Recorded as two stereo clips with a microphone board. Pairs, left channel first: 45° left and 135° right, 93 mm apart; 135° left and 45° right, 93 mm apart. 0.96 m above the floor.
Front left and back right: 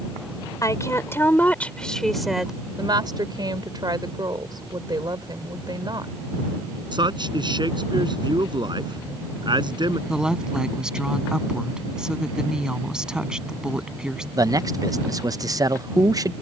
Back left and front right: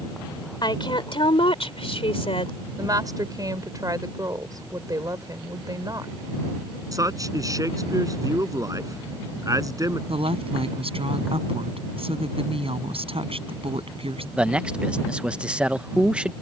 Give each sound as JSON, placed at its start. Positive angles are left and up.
{"t": 0.6, "sound": "a woman speaking", "azimuth_deg": 100}
{"t": 2.8, "sound": "a woman speaking", "azimuth_deg": -95}
{"t": 6.9, "sound": "a man speaking", "azimuth_deg": -100}
{"t": 10.1, "sound": "a woman speaking", "azimuth_deg": -50}
{"t": 14.3, "sound": "a man speaking", "azimuth_deg": -120}